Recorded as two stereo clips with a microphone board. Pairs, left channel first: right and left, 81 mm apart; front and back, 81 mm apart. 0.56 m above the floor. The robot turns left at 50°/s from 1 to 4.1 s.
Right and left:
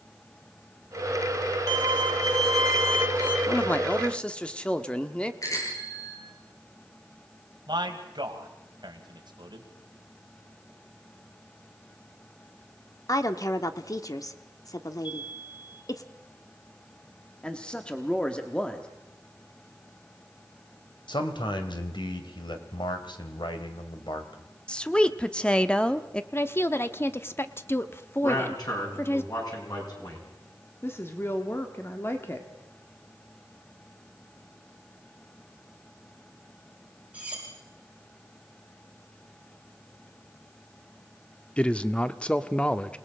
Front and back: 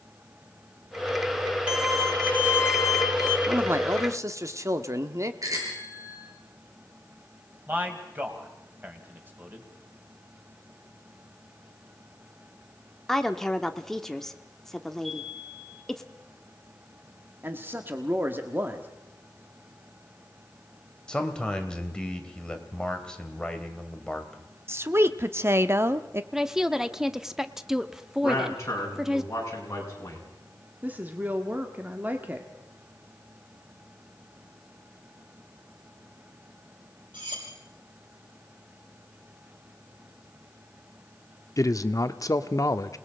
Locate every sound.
1.7 s a violin: 105° left, 1.9 m; by 3.4 s 20° left, 1.9 m
3.5 s a man speaking: 125° right, 1.1 m; by 5.3 s 160° right, 1.1 m
5.4 s a bicycle bell: 135° right, 7 m
7.7 s a man speaking: 110° left, 2.5 m
13.1 s a woman speaking: 85° right, 1.0 m
15.0 s a chime: 90° right, 4.5 m
17.4 s a man speaking: 150° right, 1.2 m
21.1 s a man speaking: 80° right, 2 m
24.7 s a woman speaking: 155° right, 0.8 m
26.3 s a woman speaking: 100° right, 0.8 m
28.2 s a man speaking: 55° right, 6 m
30.8 s a woman speaking: 125° right, 1.5 m
37.1 s cutlery clinking: 165° left, 7 m
41.6 s a man speaking: 20° right, 0.8 m